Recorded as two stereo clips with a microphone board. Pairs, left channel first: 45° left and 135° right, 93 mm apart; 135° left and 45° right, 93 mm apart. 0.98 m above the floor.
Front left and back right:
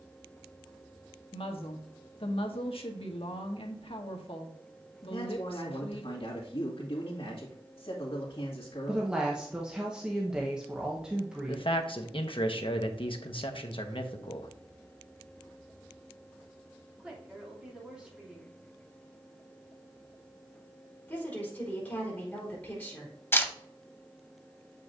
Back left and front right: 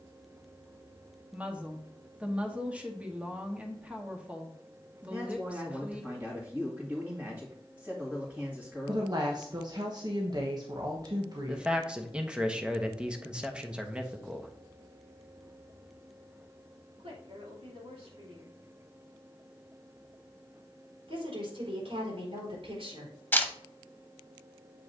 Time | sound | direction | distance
1.3 | a woman speaking | 30° left | 1.4 m
5.0 | a man speaking | 25° left | 2.0 m
8.9 | a woman speaking | 60° right | 1.0 m
11.5 | a man speaking | 35° left | 1.0 m
17.0 | a woman speaking | 55° right | 3 m
21.1 | a woman speaking | 30° right | 4 m
23.3 | a camera shutter | 85° left | 0.9 m